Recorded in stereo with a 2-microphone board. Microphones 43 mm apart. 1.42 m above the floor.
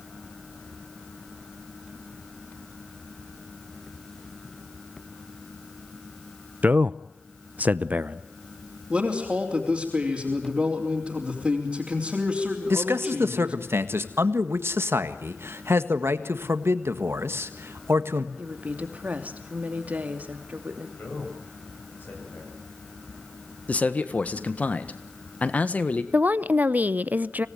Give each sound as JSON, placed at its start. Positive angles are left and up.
{"t": 6.6, "sound": "a man speaking", "side_deg": -40, "distance_m": 0.6}
{"t": 8.9, "sound": "a man speaking", "side_deg": -20, "distance_m": 3.5}
{"t": 12.7, "sound": "a man speaking", "side_deg": -70, "distance_m": 1.6}
{"t": 18.4, "sound": "a woman speaking", "side_deg": -35, "distance_m": 2.5}
{"t": 21.0, "sound": "a man speaking", "side_deg": 55, "distance_m": 8.0}
{"t": 23.7, "sound": "a man speaking", "side_deg": 35, "distance_m": 1.5}
{"t": 26.1, "sound": "a woman speaking", "side_deg": -40, "distance_m": 0.7}